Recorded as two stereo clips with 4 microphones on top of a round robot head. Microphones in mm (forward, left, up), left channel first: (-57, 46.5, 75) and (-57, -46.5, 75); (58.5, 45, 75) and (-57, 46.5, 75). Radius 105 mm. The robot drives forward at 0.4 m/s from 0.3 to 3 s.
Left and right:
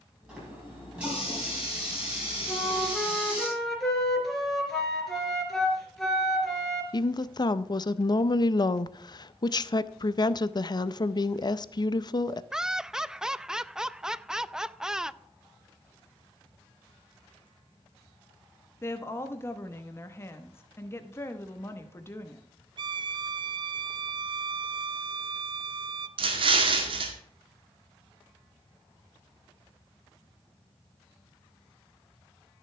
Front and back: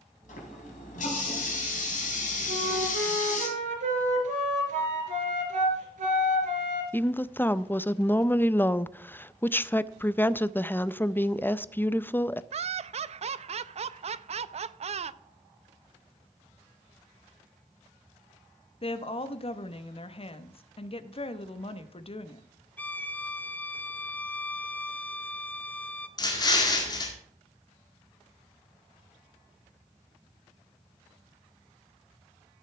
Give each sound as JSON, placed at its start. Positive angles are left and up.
{"t": 0.3, "sound": "a running tap", "azimuth_deg": -10, "distance_m": 4.0}
{"t": 2.5, "sound": "a flute", "azimuth_deg": 175, "distance_m": 3.0}
{"t": 6.9, "sound": "a woman speaking", "azimuth_deg": 70, "distance_m": 0.6}
{"t": 12.5, "sound": "laughter", "azimuth_deg": -175, "distance_m": 0.6}
{"t": 18.8, "sound": "a woman speaking", "azimuth_deg": 25, "distance_m": 1.1}
{"t": 22.8, "sound": "a violin", "azimuth_deg": -75, "distance_m": 0.6}
{"t": 26.2, "sound": "an explosion", "azimuth_deg": -60, "distance_m": 1.7}